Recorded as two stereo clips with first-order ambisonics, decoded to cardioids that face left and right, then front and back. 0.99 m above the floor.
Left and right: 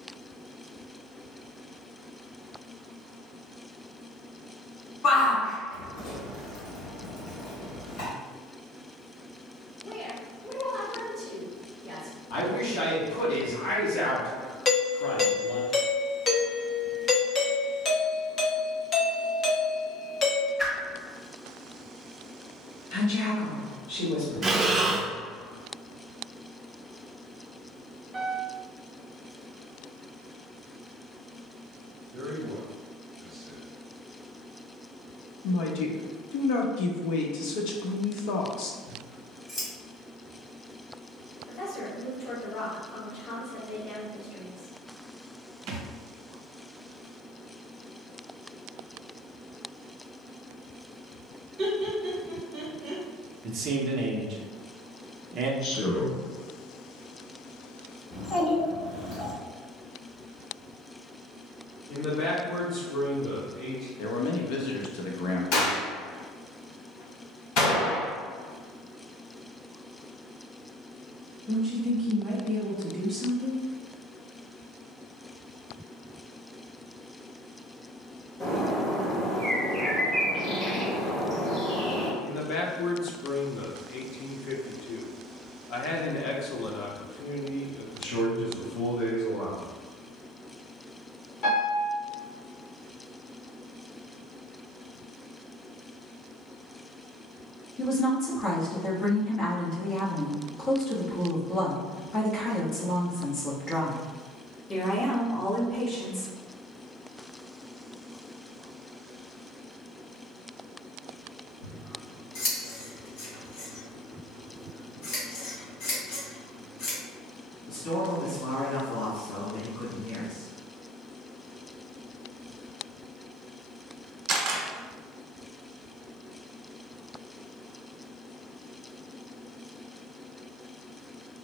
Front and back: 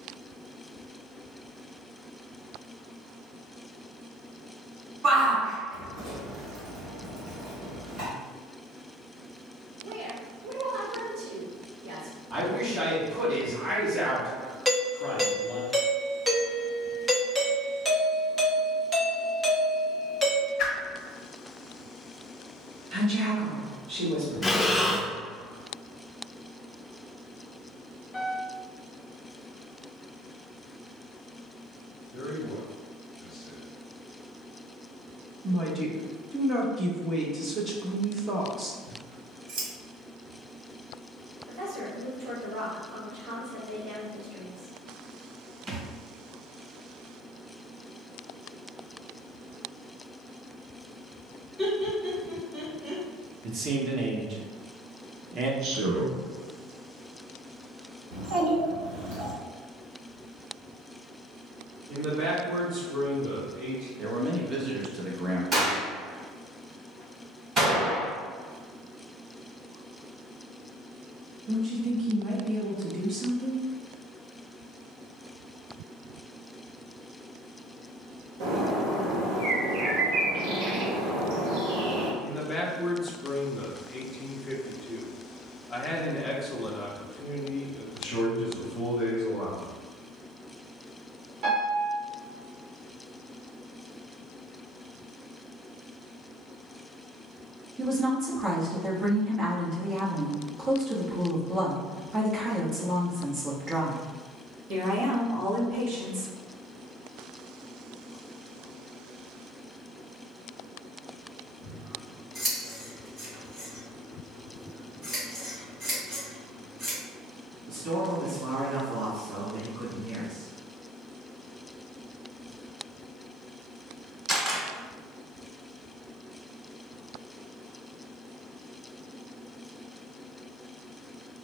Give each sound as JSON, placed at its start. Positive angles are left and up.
{"t": 5.0, "sound": "a shout", "azimuth_deg": 135, "distance_m": 1.4}
{"t": 9.8, "sound": "a woman speaking", "azimuth_deg": 170, "distance_m": 0.9}
{"t": 12.3, "sound": "a man speaking", "azimuth_deg": 100, "distance_m": 1.7}
{"t": 14.7, "sound": "a doorbell", "azimuth_deg": 95, "distance_m": 0.6}
{"t": 20.6, "sound": "a whoosh", "azimuth_deg": 5, "distance_m": 1.0}
{"t": 22.9, "sound": "a woman speaking", "azimuth_deg": 110, "distance_m": 1.4}
{"t": 24.4, "sound": "breathing", "azimuth_deg": -65, "distance_m": 0.6}
{"t": 28.1, "sound": "a piano", "azimuth_deg": -65, "distance_m": 0.8}
{"t": 32.1, "sound": "a man speaking", "azimuth_deg": -25, "distance_m": 0.8}
{"t": 35.4, "sound": "a woman speaking", "azimuth_deg": 105, "distance_m": 0.7}
{"t": 38.9, "sound": "scissors", "azimuth_deg": 160, "distance_m": 1.2}
{"t": 41.5, "sound": "a woman speaking", "azimuth_deg": 150, "distance_m": 1.4}
{"t": 45.7, "sound": "a thud", "azimuth_deg": -115, "distance_m": 1.0}
{"t": 51.6, "sound": "laughter", "azimuth_deg": -105, "distance_m": 1.1}
{"t": 53.4, "sound": "a man speaking", "azimuth_deg": -130, "distance_m": 0.6}
{"t": 55.6, "sound": "a man speaking", "azimuth_deg": 145, "distance_m": 0.9}
{"t": 58.1, "sound": "a child speaking", "azimuth_deg": 155, "distance_m": 1.5}
{"t": 61.9, "sound": "a man speaking", "azimuth_deg": 140, "distance_m": 1.3}
{"t": 64.0, "sound": "a man speaking", "azimuth_deg": 105, "distance_m": 0.7}
{"t": 65.5, "sound": "a gunshot", "azimuth_deg": 110, "distance_m": 2.0}
{"t": 71.5, "sound": "a woman speaking", "azimuth_deg": 155, "distance_m": 0.6}
{"t": 78.4, "sound": "a bird", "azimuth_deg": 165, "distance_m": 1.0}
{"t": 82.2, "sound": "a man speaking", "azimuth_deg": 70, "distance_m": 0.6}
{"t": 87.9, "sound": "a man speaking", "azimuth_deg": 75, "distance_m": 1.0}
{"t": 91.4, "sound": "a piano", "azimuth_deg": 130, "distance_m": 1.8}
{"t": 97.8, "sound": "a woman speaking", "azimuth_deg": 130, "distance_m": 0.9}
{"t": 104.7, "sound": "a woman speaking", "azimuth_deg": 150, "distance_m": 1.4}
{"t": 111.6, "sound": "scissors", "azimuth_deg": 100, "distance_m": 1.7}
{"t": 117.7, "sound": "a man speaking", "azimuth_deg": 135, "distance_m": 0.9}
{"t": 124.3, "sound": "a camera shutter", "azimuth_deg": -105, "distance_m": 1.1}